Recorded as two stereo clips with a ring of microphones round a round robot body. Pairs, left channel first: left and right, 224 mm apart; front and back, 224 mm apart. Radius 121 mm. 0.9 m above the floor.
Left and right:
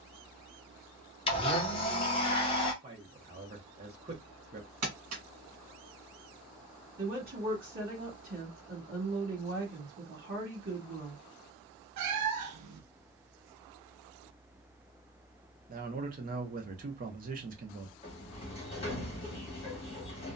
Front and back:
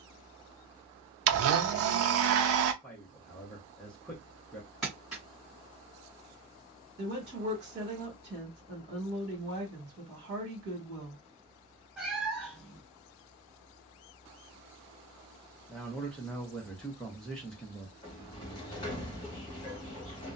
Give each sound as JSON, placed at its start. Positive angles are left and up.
{"t": 1.3, "sound": "a blender", "azimuth_deg": 160, "distance_m": 0.5}
{"t": 2.8, "sound": "a man speaking", "azimuth_deg": -80, "distance_m": 0.7}
{"t": 4.8, "sound": "crumpling", "azimuth_deg": -90, "distance_m": 1.6}
{"t": 7.0, "sound": "a woman speaking", "azimuth_deg": -140, "distance_m": 1.4}
{"t": 12.0, "sound": "a cat meowing", "azimuth_deg": -95, "distance_m": 0.6}
{"t": 15.7, "sound": "a man speaking", "azimuth_deg": -85, "distance_m": 0.7}
{"t": 18.0, "sound": "a sliding door", "azimuth_deg": 50, "distance_m": 1.1}